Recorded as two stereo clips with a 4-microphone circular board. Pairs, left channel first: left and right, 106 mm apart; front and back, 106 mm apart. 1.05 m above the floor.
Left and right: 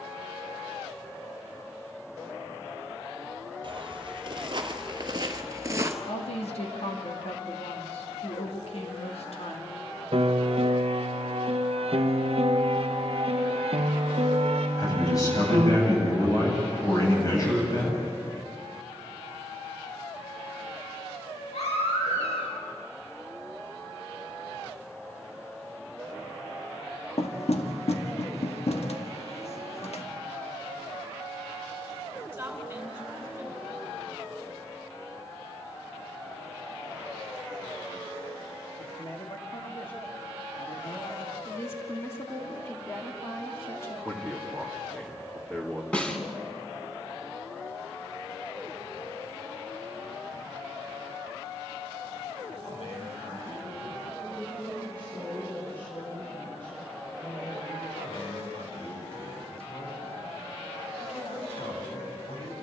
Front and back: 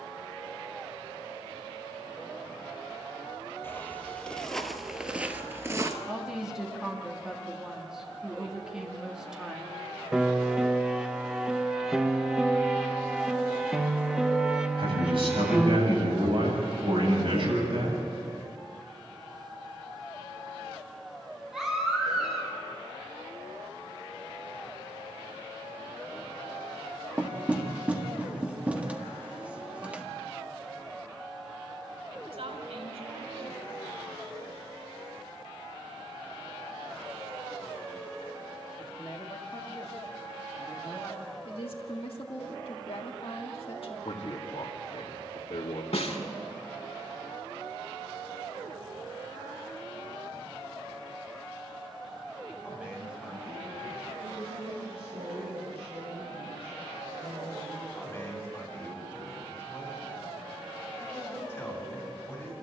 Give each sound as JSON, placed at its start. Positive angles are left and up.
{"t": 3.6, "sound": "footsteps", "azimuth_deg": -65, "distance_m": 1.8}
{"t": 6.1, "sound": "a woman speaking", "azimuth_deg": 95, "distance_m": 2.5}
{"t": 10.1, "sound": "a piano", "azimuth_deg": -95, "distance_m": 0.9}
{"t": 14.8, "sound": "a man speaking", "azimuth_deg": 145, "distance_m": 8.0}
{"t": 21.5, "sound": "a baby crying", "azimuth_deg": 95, "distance_m": 6.5}
{"t": 27.2, "sound": "knocking", "azimuth_deg": 100, "distance_m": 1.4}
{"t": 32.3, "sound": "a woman speaking", "azimuth_deg": -160, "distance_m": 3.5}
{"t": 38.8, "sound": "a man speaking", "azimuth_deg": 60, "distance_m": 2.0}
{"t": 41.5, "sound": "a woman speaking", "azimuth_deg": 25, "distance_m": 2.5}
{"t": 44.0, "sound": "a man speaking", "azimuth_deg": 20, "distance_m": 2.0}
{"t": 45.9, "sound": "a snare drum", "azimuth_deg": 10, "distance_m": 3.0}
{"t": 52.6, "sound": "a man speaking", "azimuth_deg": 100, "distance_m": 8.5}
{"t": 54.2, "sound": "a woman speaking", "azimuth_deg": 160, "distance_m": 5.5}
{"t": 58.0, "sound": "a man speaking", "azimuth_deg": 70, "distance_m": 7.0}